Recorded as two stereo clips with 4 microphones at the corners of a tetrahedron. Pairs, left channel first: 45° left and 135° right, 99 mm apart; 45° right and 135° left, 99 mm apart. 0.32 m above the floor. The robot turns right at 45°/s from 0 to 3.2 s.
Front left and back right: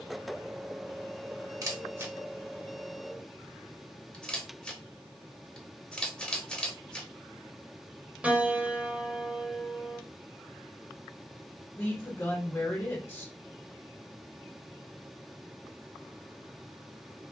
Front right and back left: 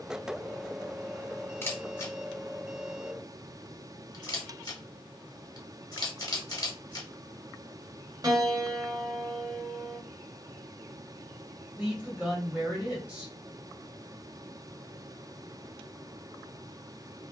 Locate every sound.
1.6 s a camera shutter: 105° right, 0.8 m; by 7.1 s 30° right, 0.8 m
8.2 s a piano: 155° left, 0.7 m
11.8 s a woman speaking: 70° left, 1.4 m